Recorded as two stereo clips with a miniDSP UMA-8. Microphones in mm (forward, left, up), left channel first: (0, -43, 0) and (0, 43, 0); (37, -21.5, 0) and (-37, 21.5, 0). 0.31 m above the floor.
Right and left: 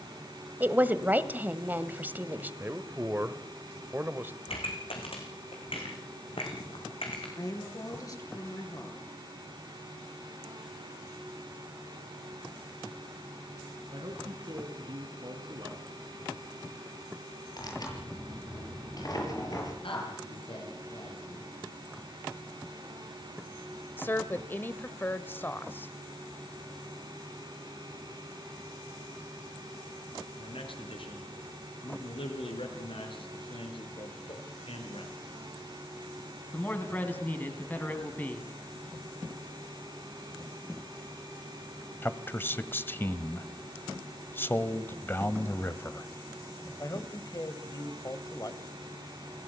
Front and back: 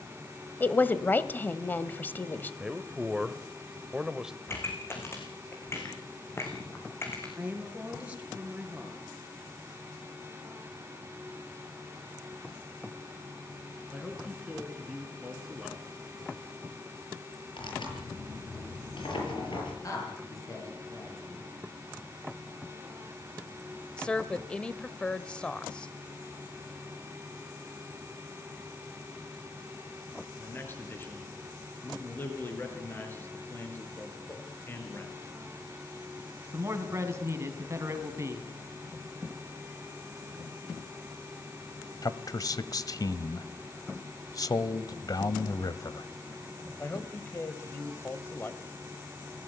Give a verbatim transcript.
It wasn't right to hang men for stealing. They were poor. Hornum was... I am closed from my heart. I hope you feel to be close to love. Ah, said it. Serve with any preferred sauce. The next edition, Newton liberally recognizes the claims of both Cook and Brown. The more the bread is needed, the better it will be. Chapter sixteen. Sold Down the River. I hope you care to view false alike.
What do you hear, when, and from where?
0.6 s a woman speaking: 25° left, 1.3 m
2.6 s a man speaking: 75° left, 1.1 m
4.5 s a pop: 90° right, 5.5 m
7.4 s a woman speaking: 135° right, 5.5 m
13.9 s a man speaking: 65° left, 3.5 m
17.6 s tearing paper: 45° right, 8 m
19.8 s a woman speaking: 80° right, 7.5 m
24.0 s a woman speaking: 90° right, 1.1 m
30.4 s a man speaking: 95° right, 5 m
36.5 s a man speaking: 160° right, 2.5 m
42.0 s a man speaking: 35° right, 1.2 m
46.8 s a man speaking: 80° right, 1.7 m